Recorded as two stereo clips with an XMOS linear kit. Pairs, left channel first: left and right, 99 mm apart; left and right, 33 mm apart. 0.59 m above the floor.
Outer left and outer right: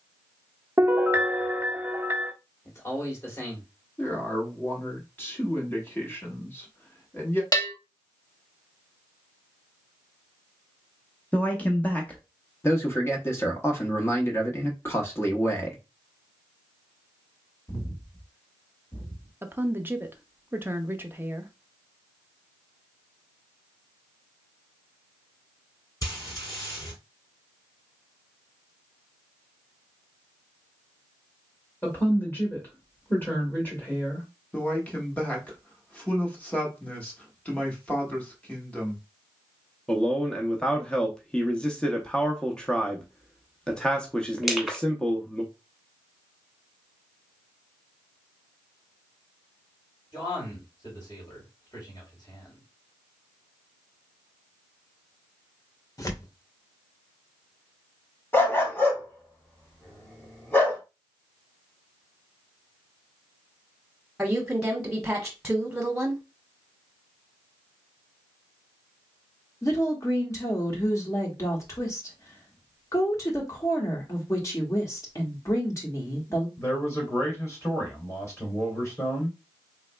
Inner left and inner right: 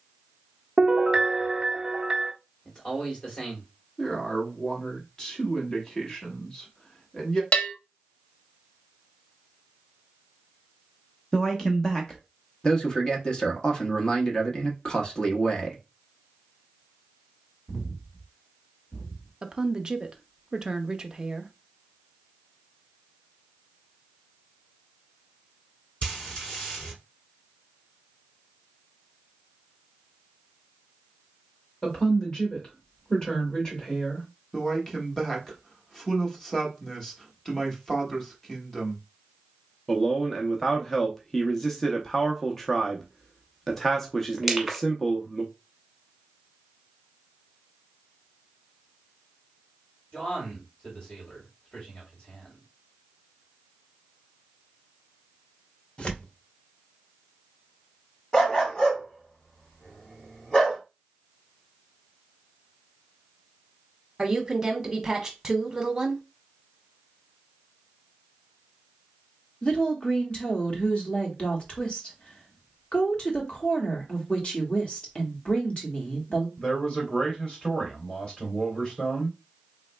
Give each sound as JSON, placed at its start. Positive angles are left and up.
{"t": 0.8, "sound": "a piano", "side_deg": -20, "distance_m": 0.5}
{"t": 2.6, "sound": "a man speaking", "side_deg": 25, "distance_m": 1.9}
{"t": 4.0, "sound": "a man speaking", "side_deg": 20, "distance_m": 1.1}
{"t": 7.5, "sound": "a bell", "side_deg": 40, "distance_m": 1.0}
{"t": 11.3, "sound": "a man speaking", "side_deg": 15, "distance_m": 0.7}
{"t": 12.6, "sound": "a man speaking", "side_deg": 25, "distance_m": 0.8}
{"t": 17.7, "sound": "breathing", "side_deg": 35, "distance_m": 1.5}
{"t": 19.4, "sound": "a woman speaking", "side_deg": -20, "distance_m": 0.7}
{"t": 26.0, "sound": "frying", "side_deg": 35, "distance_m": 2.0}
{"t": 31.8, "sound": "a woman speaking", "side_deg": 20, "distance_m": 1.8}
{"t": 34.5, "sound": "a man speaking", "side_deg": 15, "distance_m": 1.2}
{"t": 39.9, "sound": "a man speaking", "side_deg": 10, "distance_m": 0.7}
{"t": 44.4, "sound": "crushing", "side_deg": 0, "distance_m": 1.3}
{"t": 50.1, "sound": "a man speaking", "side_deg": 35, "distance_m": 2.0}
{"t": 56.0, "sound": "tearing paper", "side_deg": 35, "distance_m": 0.8}
{"t": 58.3, "sound": "a dog barking", "side_deg": 20, "distance_m": 1.2}
{"t": 64.2, "sound": "a woman speaking", "side_deg": -10, "distance_m": 1.4}
{"t": 69.6, "sound": "a woman speaking", "side_deg": 30, "distance_m": 1.4}
{"t": 76.6, "sound": "a man speaking", "side_deg": 30, "distance_m": 2.5}